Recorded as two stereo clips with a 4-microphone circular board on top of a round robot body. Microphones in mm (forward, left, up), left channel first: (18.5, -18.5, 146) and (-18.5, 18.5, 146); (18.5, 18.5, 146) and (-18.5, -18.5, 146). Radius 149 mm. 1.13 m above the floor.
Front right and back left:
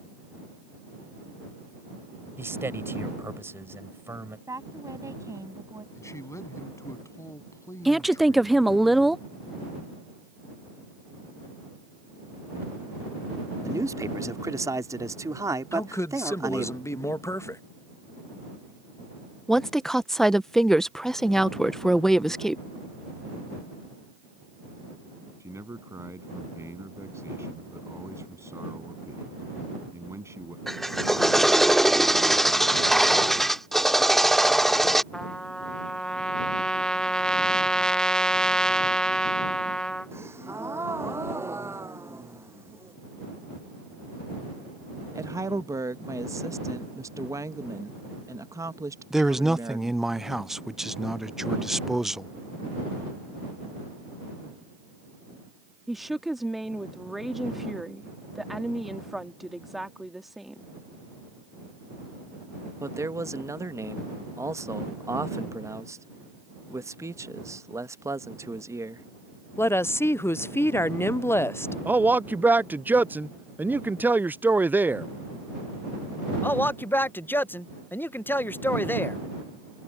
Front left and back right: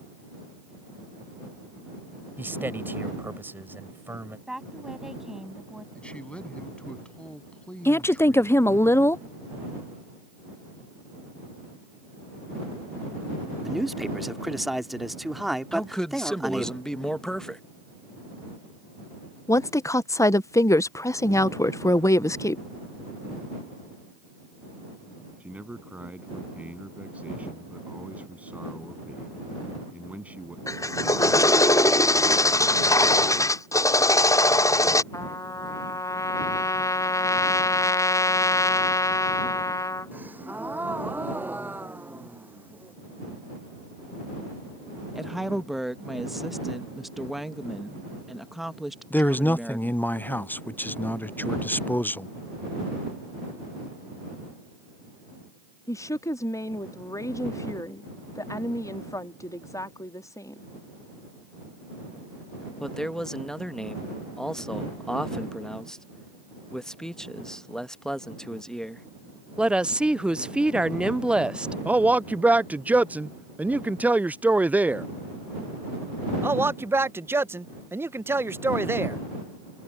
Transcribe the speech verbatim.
Be steady to your purposes and firm. Back to where they came, the boy. And she led him to a tall plane. Can't you think of him a little? The newspapers have criticized it as too high, but how could they are symbolism unable... be more perfect? Once they caught sight of fingers pressing outward for a way of escape. She never cried from pain or vexation, but always from sorrow or pity. And when she was... At Heidelberg, my assistant, Mister Wangelman, an accomplished... There is nothing in my house which is not at your disposal. He shook his mane with rage and fury. The enemy in front did exactly the same. But there was another name, also often pronounced, with speeches less pleasant to his ear. Let us see whose feet are nimblest. I'll walk you back to Judson, and you can tell your story there. I'll walk you back to Judson, and you can tell your story there.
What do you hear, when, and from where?
2.4 s a man speaking: 175° left
4.5 s a woman speaking: 145° left
6.0 s a man speaking: 25° right
7.8 s a woman speaking: 45° left
13.7 s a man speaking: 135° left
15.7 s a man speaking: 35° right
19.5 s a woman speaking: 35° left
25.4 s a man speaking: 165° left
30.7 s a drill: 40° left
35.1 s a trumpet: 30° left
40.1 s a gasp: 170° left
45.1 s a woman speaking: 140° left
49.1 s a man speaking: 55° left
55.9 s a woman speaking: 50° left
62.8 s a man speaking: 125° left
69.6 s a woman speaking: 65° right
71.8 s a man speaking: 175° left
76.4 s a man speaking: 95° right